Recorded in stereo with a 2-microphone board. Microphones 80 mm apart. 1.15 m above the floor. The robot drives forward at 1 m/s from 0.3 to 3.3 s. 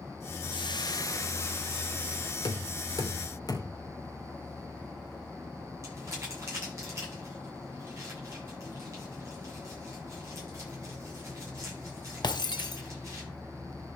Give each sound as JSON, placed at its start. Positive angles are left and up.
{"t": 0.5, "sound": "frying", "side_deg": 80, "distance_m": 0.8}
{"t": 2.5, "sound": "knocking", "side_deg": 70, "distance_m": 2.5}
{"t": 5.8, "sound": "crumpling", "side_deg": -35, "distance_m": 10.0}
{"t": 12.2, "sound": "breaking glass", "side_deg": 65, "distance_m": 1.0}